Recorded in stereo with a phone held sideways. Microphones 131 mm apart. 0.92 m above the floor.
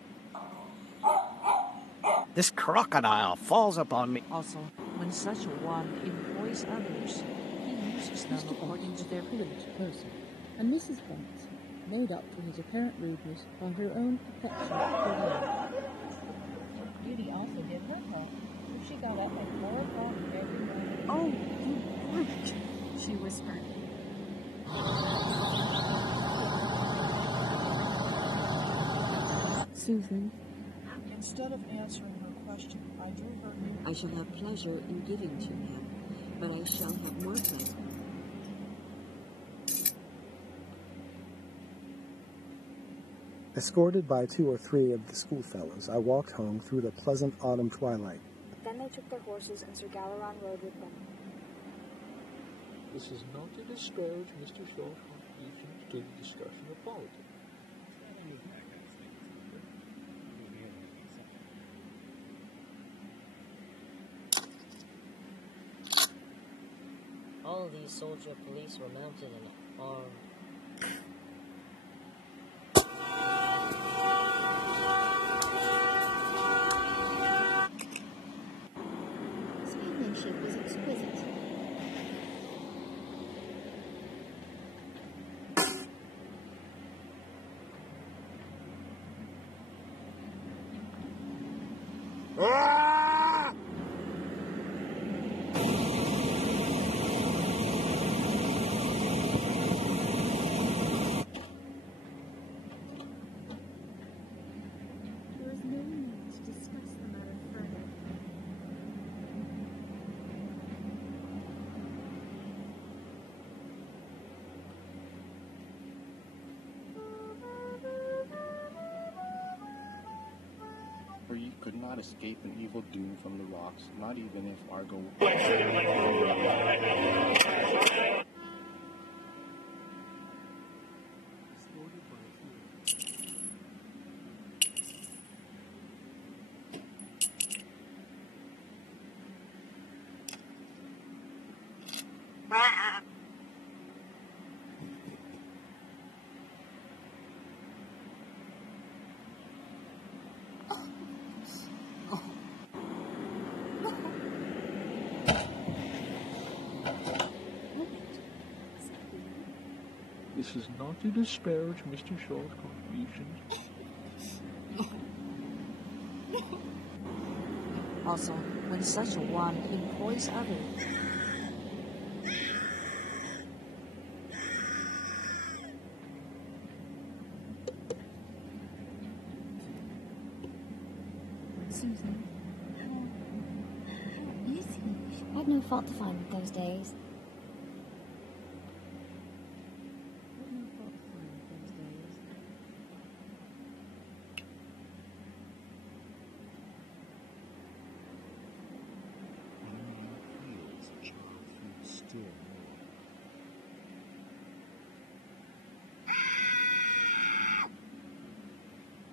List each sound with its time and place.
0.3 s a dog barking: 40° right (ahead or behind); by 2.3 s 55° right (ahead or behind)
2.4 s a man speaking: 5° left (ahead or behind)
4.3 s a woman speaking: centre (ahead or behind)
8.3 s a woman speaking: 35° left (ahead or behind)
14.5 s laughter: 15° right (ahead or behind)
17.0 s a woman speaking: 65° right (ahead or behind)
21.1 s a woman speaking: 15° left (ahead or behind)
24.7 s a bird: 35° right (ahead or behind)
29.8 s a woman speaking: 10° right (ahead or behind)
31.1 s a woman speaking: 50° right (ahead or behind)
33.9 s a woman speaking: 40° right (ahead or behind)
36.7 s keys jangling: 10° left (ahead or behind)
43.6 s a man speaking: 20° right (ahead or behind)
48.6 s a woman speaking: 15° left (ahead or behind)
52.9 s a man speaking: 40° right (ahead or behind)
57.8 s a man speaking: 85° right
64.3 s a camera shutter: 40° right (ahead or behind)
67.4 s a man speaking: 50° right (ahead or behind)
70.8 s a hiss: 75° left (ahead or behind)
72.8 s an alarm: 40° right (ahead or behind)
77.8 s a camera shutter: 65° right (ahead or behind)
79.7 s a woman speaking: 70° right (ahead or behind)
85.6 s a snare drum: 20° right (ahead or behind)
92.4 s a scream: 20° right (ahead or behind)
95.5 s a hiss: 55° right (ahead or behind)
101.3 s a sliding door: 50° left (ahead or behind)
105.4 s a woman speaking: 30° left (ahead or behind)
117.0 s a flute: 20° left (ahead or behind)
121.3 s a man speaking: 50° left (ahead or behind)
125.2 s a clap: 70° right (ahead or behind)
128.3 s a trumpet: 40° right (ahead or behind)
131.5 s a man speaking: 20° right (ahead or behind)
132.9 s a clink: 75° left (ahead or behind)
136.7 s a microwave: 80° right
140.3 s a camera shutter: 80° right
142.5 s a cat meowing: 20° left (ahead or behind)
144.7 s crumpling: 75° left (ahead or behind)
150.7 s crying: 30° left (ahead or behind)
155.3 s a sliding door: 55° left (ahead or behind)
157.7 s a woman speaking: 75° left (ahead or behind)
160.3 s a man speaking: 5° left (ahead or behind)
163.5 s crying: 70° right (ahead or behind)
168.1 s a woman speaking: 30° right (ahead or behind)
170.8 s a scream: 85° right
177.5 s tapping: 50° left (ahead or behind)
181.7 s a woman speaking: 85° left
185.3 s a woman speaking: 45° left (ahead or behind)
190.4 s a woman speaking: 25° right (ahead or behind)
194.4 s a finger snap: 15° right (ahead or behind)
199.6 s a man speaking: 70° right (ahead or behind)
206.1 s a scream: 85° right